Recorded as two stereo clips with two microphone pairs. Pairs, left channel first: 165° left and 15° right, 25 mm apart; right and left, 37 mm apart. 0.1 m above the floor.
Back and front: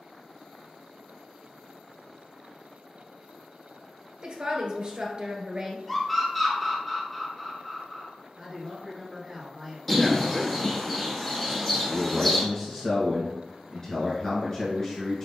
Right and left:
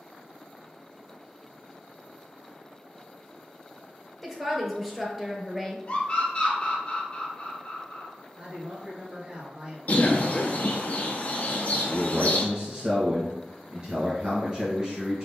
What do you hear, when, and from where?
4.2 s a woman speaking: 5° left, 1.4 m
5.9 s a scream: 115° right, 1.7 m
8.4 s a man speaking: 70° left, 1.2 m
9.9 s a bird: 115° right, 0.9 m
11.9 s a man speaking: 125° left, 1.5 m